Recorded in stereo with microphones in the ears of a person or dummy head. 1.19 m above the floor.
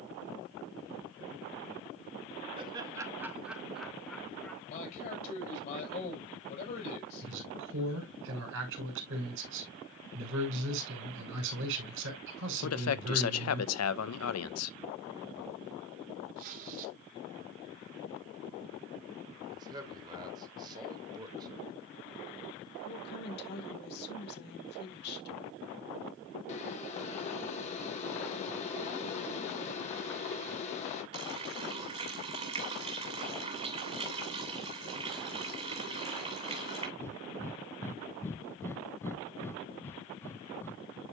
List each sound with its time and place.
2.6 s laughter: 25° right (ahead or behind), 1.0 m; by 4.6 s 10° left (ahead or behind), 1.8 m
4.7 s a man speaking: 50° left (ahead or behind), 4.5 m
7.2 s a man speaking: 70° right (ahead or behind), 5 m
12.6 s a man speaking: 85° left, 0.8 m
16.4 s a zipper: 45° right (ahead or behind), 2.5 m
19.5 s a man speaking: 20° right (ahead or behind), 2.5 m
22.9 s a woman speaking: 55° left (ahead or behind), 2.5 m
26.5 s boiling: 40° left (ahead or behind), 2.5 m
31.1 s a running tap: 35° right (ahead or behind), 2.5 m
37.0 s breathing: 15° left (ahead or behind), 0.5 m